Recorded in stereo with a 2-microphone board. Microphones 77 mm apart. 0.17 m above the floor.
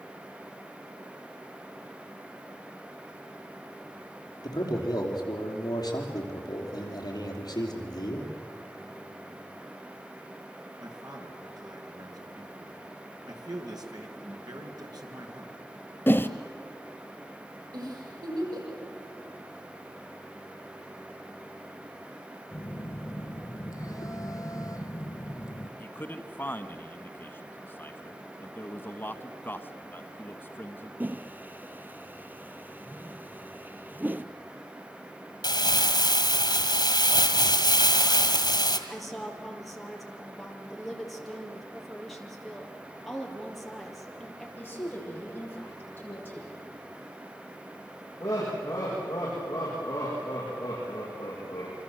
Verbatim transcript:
The Purple Hills were more softly purple than at any other season of the year. My father looked like a magic people. I feel this fate in the very depths of my heart. He couldn't find any indication of the cipher, but there was a lot of gossip about Felix Frenzy. I saw upon the sides of the bottom the livid stone with perforations filled, all of one size, and every suitably unified to a T.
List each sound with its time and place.
4.4 s a man speaking: 55° left (ahead or behind), 5 m
10.8 s a man speaking: 55° right (ahead or behind), 3 m
16.1 s a whoosh: 30° left (ahead or behind), 1.1 m
17.7 s a giggle: 75° right (ahead or behind), 8 m
22.5 s a phone buzzing: 50° left (ahead or behind), 1.2 m
25.8 s a man speaking: 25° left (ahead or behind), 1.1 m
31.0 s a whoosh: 25° right (ahead or behind), 0.7 m
35.4 s crumpling: 65° left (ahead or behind), 1.6 m
38.9 s a woman speaking: centre (ahead or behind), 3.5 m
44.6 s a woman speaking: 30° left (ahead or behind), 7 m
48.2 s laughter: 40° left (ahead or behind), 8 m